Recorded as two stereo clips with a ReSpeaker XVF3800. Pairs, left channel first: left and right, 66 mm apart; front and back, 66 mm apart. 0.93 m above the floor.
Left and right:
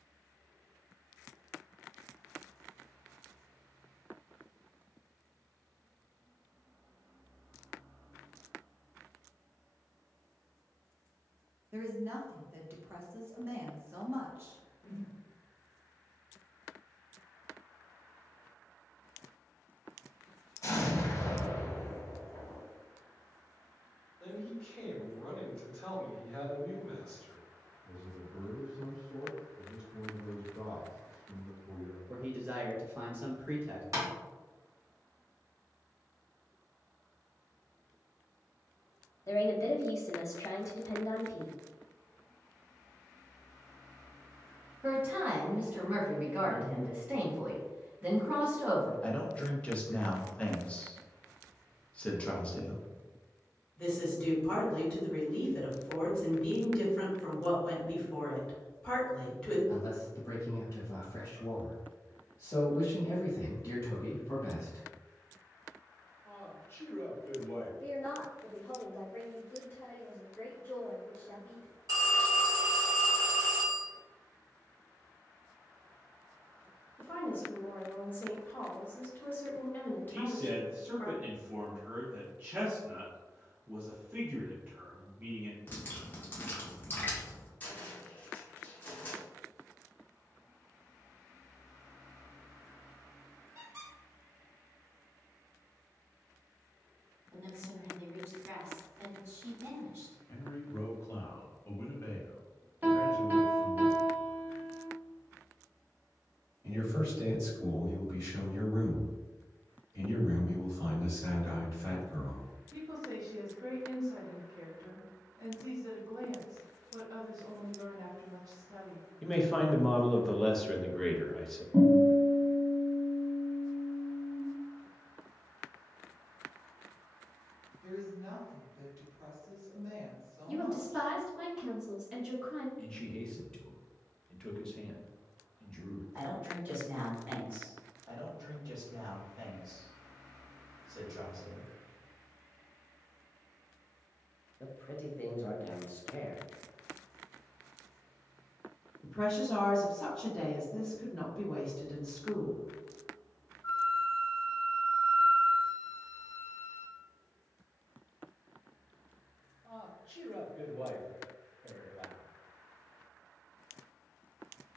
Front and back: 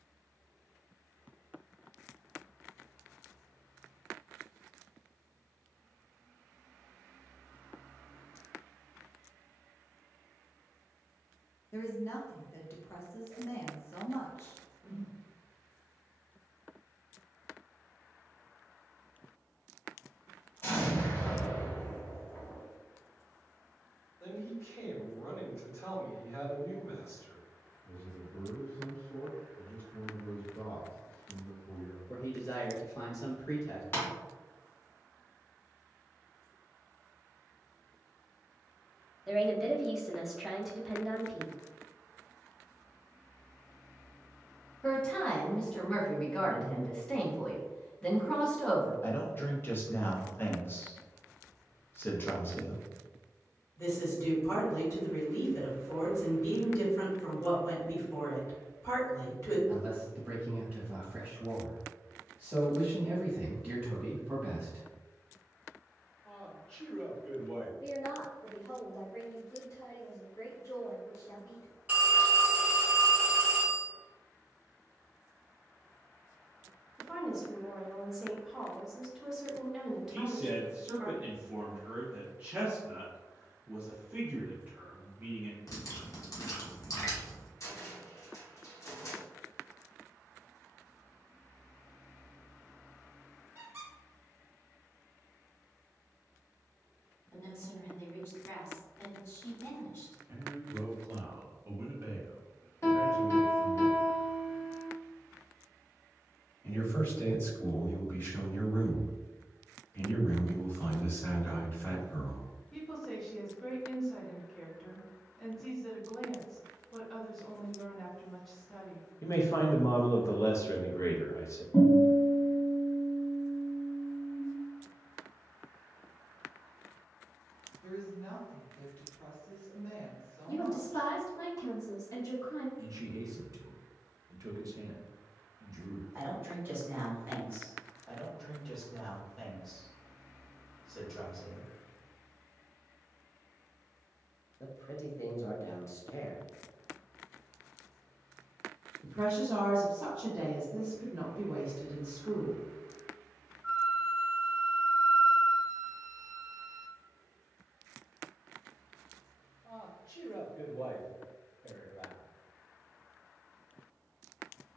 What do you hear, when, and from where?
11.7 s a woman speaking: 40° right, 0.6 m
14.8 s a whoosh: 125° left, 0.6 m
20.6 s an explosion: 50° left, 0.6 m
24.2 s a man speaking: 10° left, 1.4 m
27.8 s a man speaking: 30° right, 0.8 m
32.1 s a man speaking: 30° right, 0.8 m
33.9 s tapping: 55° right, 1.4 m
39.3 s a woman speaking: 95° left, 0.6 m
44.8 s a woman speaking: 60° right, 0.7 m
49.0 s a man speaking: 25° left, 0.6 m
53.8 s a woman speaking: 15° left, 1.4 m
59.7 s a man speaking: 105° left, 1.0 m
66.2 s a man speaking: 70° left, 0.9 m
67.8 s a woman speaking: 30° left, 1.0 m
71.9 s a phone ringing: 115° right, 1.1 m
77.0 s a woman speaking: 100° left, 0.9 m
80.1 s a man speaking: 130° right, 0.6 m
85.7 s dripping: 30° left, 0.8 m
87.6 s a cupboard door: 25° left, 0.9 m
93.5 s a squeak: 130° right, 1.1 m
97.3 s a woman speaking: 40° right, 1.7 m
100.3 s a man speaking: 135° left, 0.7 m
102.8 s a piano: 35° right, 0.6 m
106.6 s a man speaking: 55° right, 1.7 m
112.7 s a woman speaking: 85° right, 1.0 m
119.2 s a man speaking: 5° left, 0.5 m
121.7 s a guitar: 55° right, 1.8 m
127.8 s a woman speaking: 65° right, 1.6 m
130.5 s a woman speaking: 10° right, 0.9 m
132.8 s a man speaking: 165° left, 0.6 m
136.1 s a man speaking: 140° right, 1.2 m
138.1 s a man speaking: 85° right, 1.3 m
144.6 s a man speaking: 30° left, 0.5 m
149.0 s a woman speaking: 160° left, 0.6 m
153.6 s a flute: 105° left, 1.0 m
159.6 s a man speaking: 5° left, 1.0 m